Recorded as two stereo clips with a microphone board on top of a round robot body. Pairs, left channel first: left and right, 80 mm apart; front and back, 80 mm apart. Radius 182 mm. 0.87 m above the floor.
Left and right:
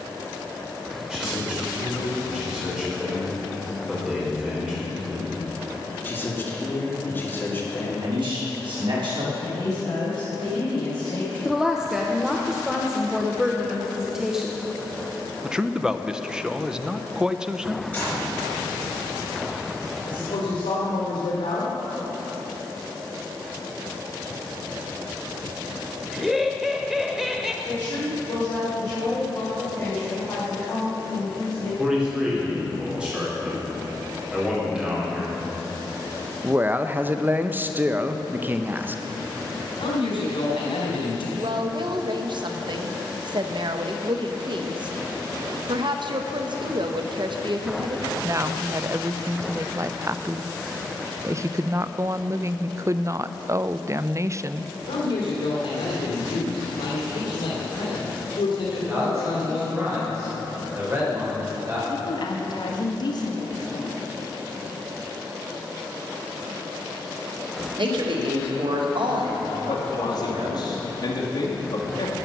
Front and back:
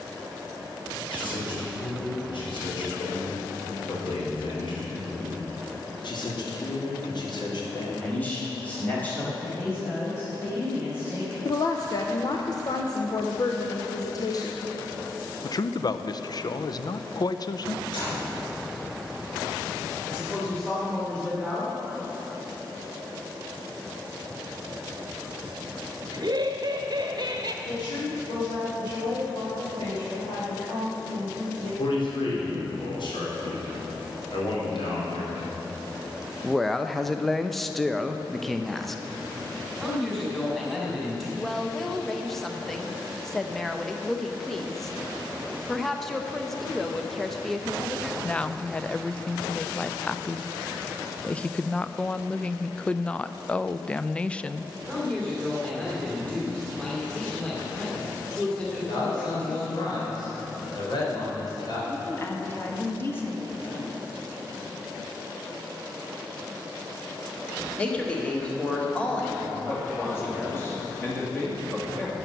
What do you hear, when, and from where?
1.1 s a man speaking: 10° right, 5 m
6.0 s a man speaking: 20° left, 3 m
8.0 s a man speaking: 70° right, 4.5 m
9.4 s a woman speaking: 50° left, 4.5 m
11.4 s a woman speaking: 10° right, 1.1 m
15.4 s a man speaking: 10° right, 0.7 m
17.9 s a gunshot: 20° left, 4.5 m
20.1 s a woman speaking: 75° left, 3 m
26.1 s laughter: 170° right, 1.1 m
27.6 s a woman speaking: 20° left, 4 m
31.8 s a man speaking: 15° right, 4 m
36.4 s a man speaking: 85° right, 0.7 m
39.8 s a man speaking: 85° left, 4 m
41.4 s a woman speaking: 85° right, 1.1 m
48.2 s a woman speaking: 70° right, 0.5 m
54.9 s a man speaking: 75° left, 2.5 m
58.7 s a man speaking: 35° right, 4.5 m
61.9 s a woman speaking: 65° left, 1.8 m
67.8 s a man speaking: 75° right, 2 m
69.7 s a man speaking: 60° left, 2.5 m